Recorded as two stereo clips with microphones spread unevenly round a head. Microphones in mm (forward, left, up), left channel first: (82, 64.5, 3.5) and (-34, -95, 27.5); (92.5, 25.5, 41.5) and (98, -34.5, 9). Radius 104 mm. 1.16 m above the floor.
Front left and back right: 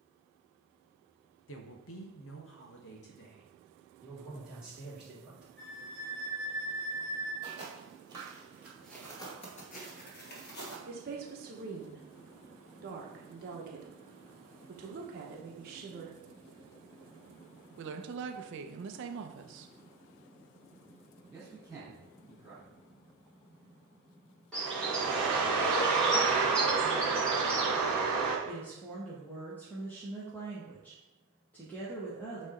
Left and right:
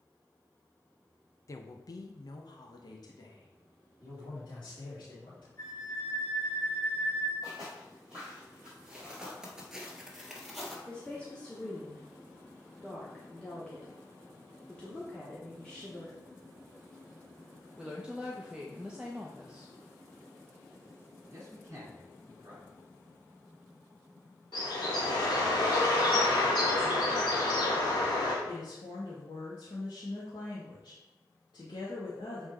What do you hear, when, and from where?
1.5 s a woman speaking: 50° left, 0.8 m; by 3.5 s 95° left, 1.6 m
4.0 s a man speaking: 145° left, 2.5 m
5.6 s a flute: 150° left, 2.5 m
7.4 s footsteps: straight behind, 2.5 m; by 10.8 s 20° left, 2 m
10.9 s a woman speaking: 170° right, 1.3 m
17.8 s a woman speaking: 165° right, 0.6 m
21.3 s a man speaking: 45° right, 3 m
24.5 s a bird: 140° left, 1.5 m
28.4 s a woman speaking: 135° left, 1.1 m